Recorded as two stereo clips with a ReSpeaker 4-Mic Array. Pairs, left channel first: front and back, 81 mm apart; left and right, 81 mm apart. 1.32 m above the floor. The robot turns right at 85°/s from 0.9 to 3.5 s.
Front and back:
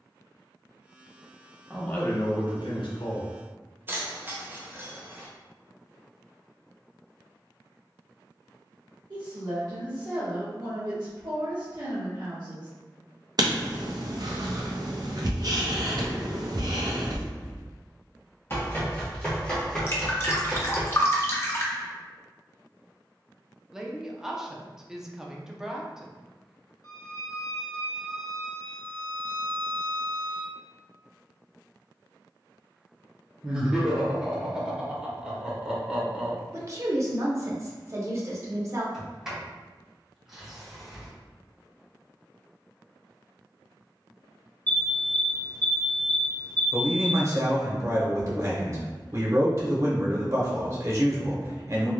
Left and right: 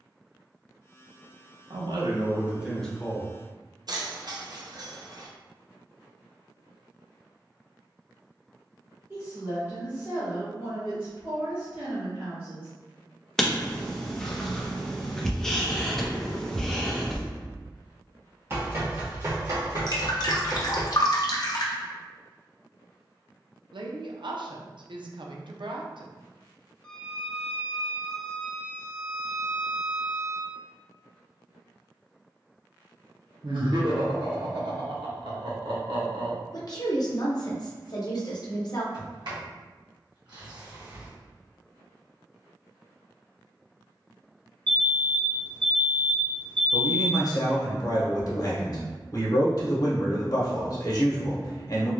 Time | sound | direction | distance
1.7 | a man speaking | 90° right | 1.0 m
3.9 | keys jangling | 120° right | 0.6 m
9.1 | a woman speaking | 155° right | 1.4 m
13.4 | writing | 170° left | 0.6 m
18.5 | running footsteps | 45° right | 1.8 m
19.9 | dripping | 55° left | 0.7 m
23.7 | a woman speaking | 100° right | 0.5 m
26.8 | a violin | 15° left | 0.8 m
33.4 | laughter | 100° right | 1.3 m
36.5 | a woman speaking | 125° left | 0.9 m
38.9 | a sliding door | 95° right | 2.0 m
44.7 | an alarm | 75° right | 0.6 m
46.7 | a man speaking | 130° left | 1.0 m